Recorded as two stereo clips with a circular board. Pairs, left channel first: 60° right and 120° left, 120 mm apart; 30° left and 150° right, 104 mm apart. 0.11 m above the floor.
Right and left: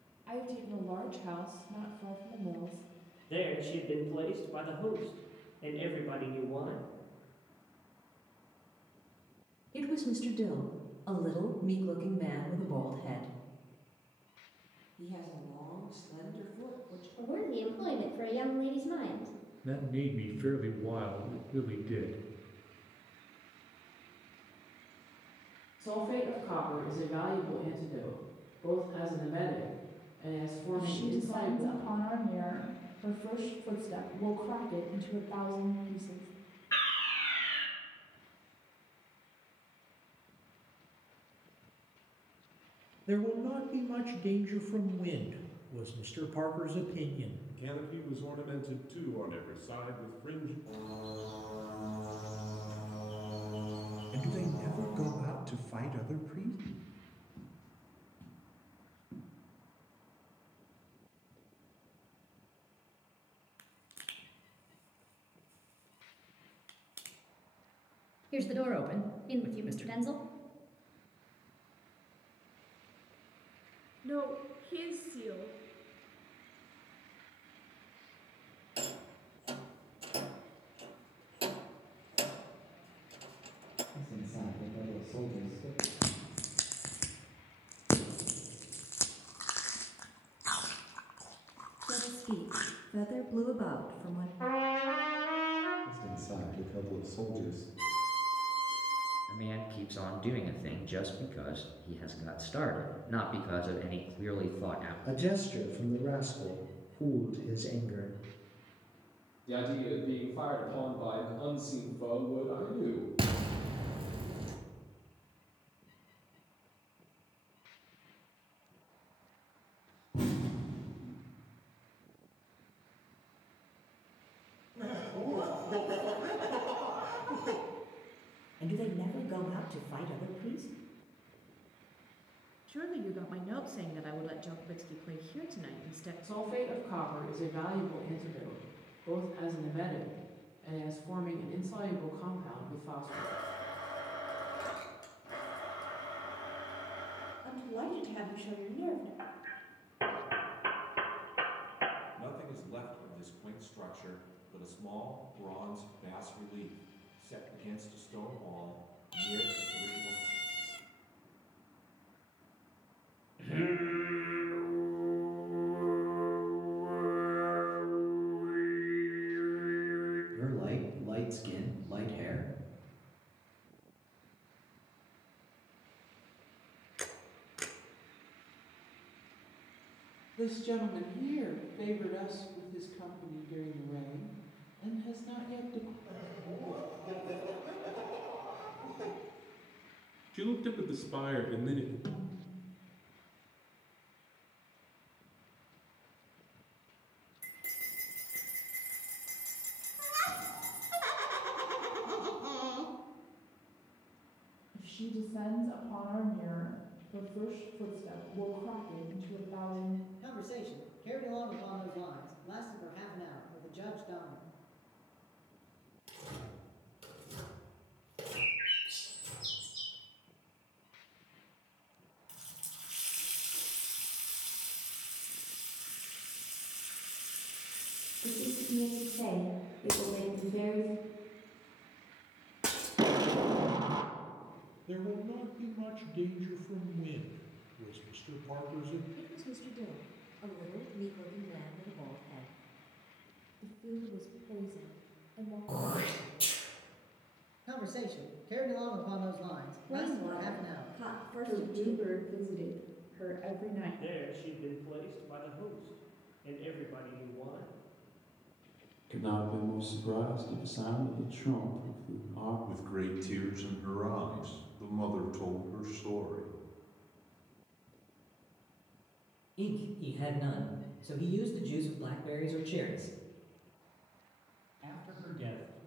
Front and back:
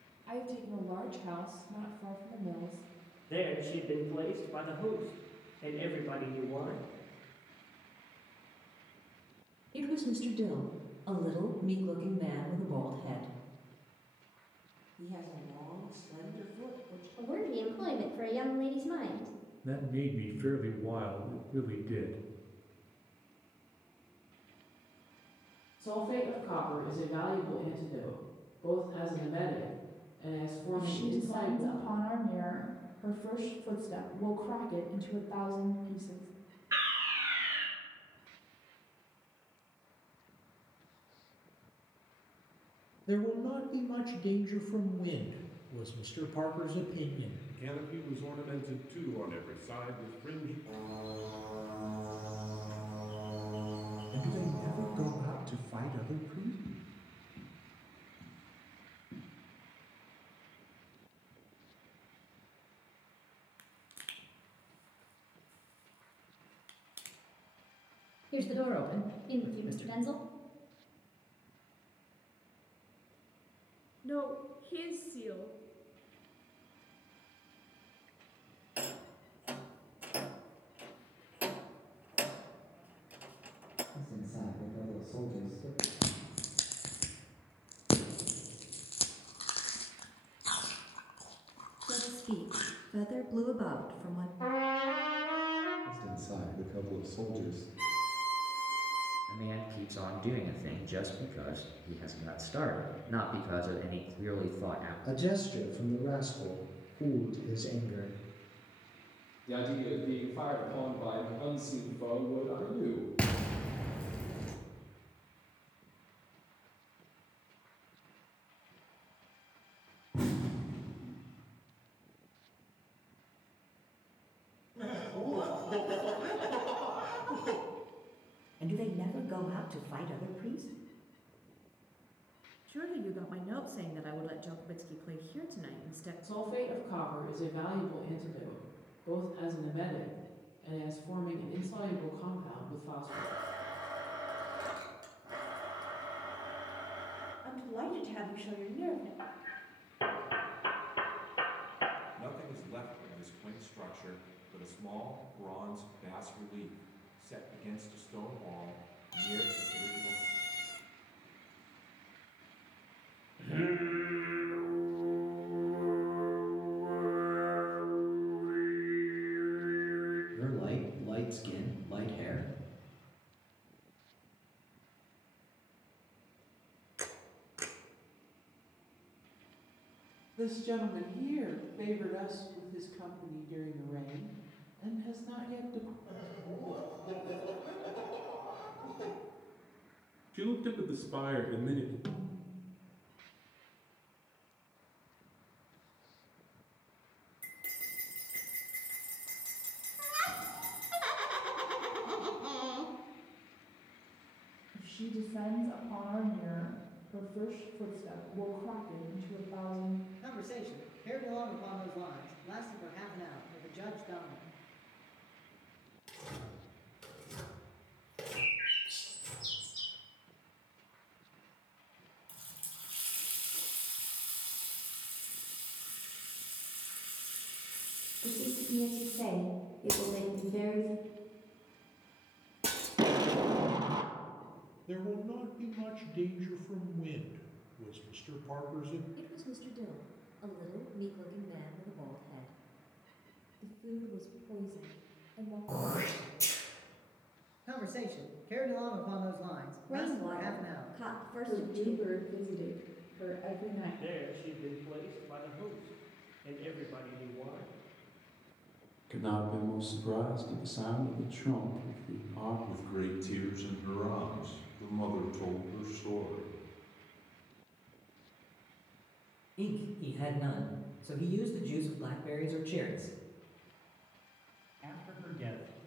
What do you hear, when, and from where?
0.3 s a woman speaking: 165° right, 2.5 m
3.3 s a man speaking: 35° right, 3.5 m
9.7 s a woman speaking: 130° right, 3.5 m
15.0 s a woman speaking: 90° right, 3.5 m
17.2 s a woman speaking: 55° right, 3.5 m
19.6 s a man speaking: 170° right, 1.7 m
25.8 s a woman speaking: straight ahead, 4 m
30.8 s a woman speaking: 15° right, 3.5 m
36.7 s a fire alarm: 110° right, 3 m
43.1 s a man speaking: 55° left, 1.6 m
47.5 s a man speaking: 40° right, 2 m
50.7 s a bird: 80° right, 3 m
54.1 s a man speaking: 150° right, 2.0 m
56.6 s footsteps: 30° right, 1.5 m; by 59.3 s 30° left, 2.5 m
63.6 s a pop: 165° left, 0.9 m
68.3 s a woman speaking: 30° left, 1.7 m
74.0 s a woman speaking: 65° left, 1.1 m
78.8 s a rattle: 140° left, 0.6 m
83.9 s a man speaking: 15° right, 4.5 m
85.8 s chewing: 10° left, 0.8 m
91.9 s a woman speaking: 70° right, 1.2 m
94.4 s a trumpet: straight ahead, 5 m
95.8 s a man speaking: 125° right, 3.5 m
97.8 s a violin: 75° right, 4 m
99.3 s a man speaking: 125° right, 1.5 m
105.0 s a man speaking: 5° left, 2 m
109.5 s a man speaking: 25° right, 4.5 m
113.2 s an explosion: 105° left, 1.4 m
120.1 s an explosion: 55° right, 4.5 m
124.8 s laughter: 105° left, 1.4 m
128.6 s a man speaking: 75° right, 3 m
132.7 s a woman speaking: straight behind, 1.1 m
136.2 s a woman speaking: 20° left, 4.5 m
143.1 s a blender: 110° right, 2 m
147.4 s a woman speaking: 45° right, 2.5 m
149.2 s hammering: 60° left, 1.7 m
152.2 s a man speaking: 65° right, 3.5 m
159.1 s a cat meowing: 25° right, 0.6 m
163.4 s singing: 145° right, 2.5 m
170.3 s a man speaking: 55° left, 3 m
177.0 s a camera shutter: 145° right, 0.9 m
180.4 s a woman speaking: 95° right, 3.5 m
186.0 s laughter: 50° left, 3.5 m
190.3 s a man speaking: 160° right, 1.5 m
192.1 s a snare drum: 50° right, 0.8 m
197.4 s cutlery clinking: 65° left, 2 m
200.0 s laughter: 150° left, 1.3 m
204.7 s a woman speaking: 40° right, 3.5 m
210.2 s a man speaking: 50° right, 3 m
216.1 s tearing paper: 115° left, 3 m
218.3 s a bird: 15° right, 4 m
222.3 s a running tap: 155° right, 1.6 m
228.2 s a woman speaking: 45° right, 4 m
229.9 s breaking glass: 160° right, 1.6 m
233.0 s an explosion: 170° left, 0.7 m
234.9 s a man speaking: 130° left, 2 m
239.2 s a woman speaking: 120° right, 2 m
243.6 s a woman speaking: 165° left, 2.5 m
245.7 s throat clearing: 30° right, 2.5 m
247.7 s a man speaking: 150° left, 1.6 m
249.9 s a woman speaking: 130° left, 3 m
251.5 s a woman speaking: 50° left, 2 m
254.0 s a man speaking: 80° right, 2.5 m
259.1 s a man speaking: 60° right, 3.5 m
262.7 s a man speaking: 35° left, 4 m
269.6 s a man speaking: 40° right, 4 m
274.8 s a man speaking: 140° left, 3.5 m